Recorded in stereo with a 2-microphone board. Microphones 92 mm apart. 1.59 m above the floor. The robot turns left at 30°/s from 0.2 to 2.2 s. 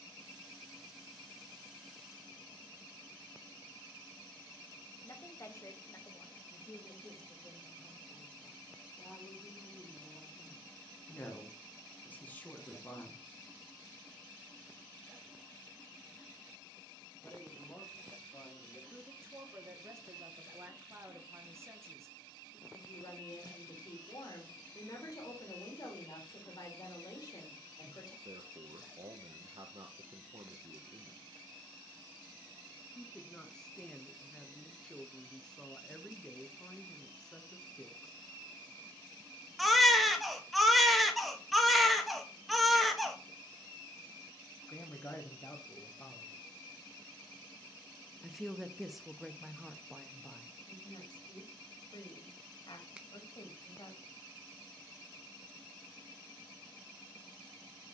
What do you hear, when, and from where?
5.0 s a woman speaking: 35° left (ahead or behind), 1.1 m
6.5 s a woman speaking: 5° left (ahead or behind), 2.5 m
11.1 s a woman speaking: 20° left (ahead or behind), 1.7 m
17.2 s a man speaking: 20° left (ahead or behind), 2.5 m
18.9 s a woman speaking: 30° right (ahead or behind), 1.3 m
22.7 s a woman speaking: 45° left (ahead or behind), 2.5 m
28.2 s a man speaking: 65° right (ahead or behind), 0.7 m
33.0 s a woman speaking: 10° left (ahead or behind), 0.7 m
39.6 s a baby crying: centre (ahead or behind), 0.9 m
44.7 s a man speaking: 25° left (ahead or behind), 0.9 m
48.2 s a woman speaking: 5° right (ahead or behind), 0.6 m
50.7 s a woman speaking: 55° left (ahead or behind), 1.6 m
53.0 s a finger snap: 10° right (ahead or behind), 0.6 m